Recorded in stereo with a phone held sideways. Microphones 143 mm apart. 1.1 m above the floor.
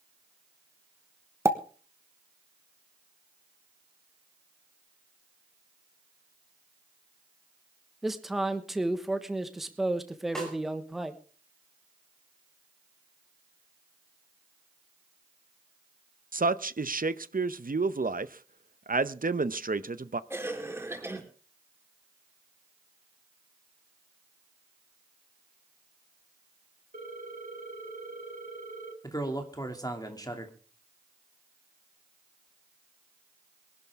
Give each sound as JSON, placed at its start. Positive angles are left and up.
{"t": 1.4, "sound": "a pop", "side_deg": -20, "distance_m": 1.2}
{"t": 8.0, "sound": "a man speaking", "side_deg": 0, "distance_m": 1.3}
{"t": 10.3, "sound": "a snare drum", "side_deg": 5, "distance_m": 5.0}
{"t": 16.3, "sound": "a man speaking", "side_deg": -75, "distance_m": 0.7}
{"t": 20.3, "sound": "a cough", "side_deg": -20, "distance_m": 3.5}
{"t": 26.9, "sound": "a ringtone", "side_deg": -70, "distance_m": 1.7}
{"t": 29.0, "sound": "a man speaking", "side_deg": 25, "distance_m": 2.5}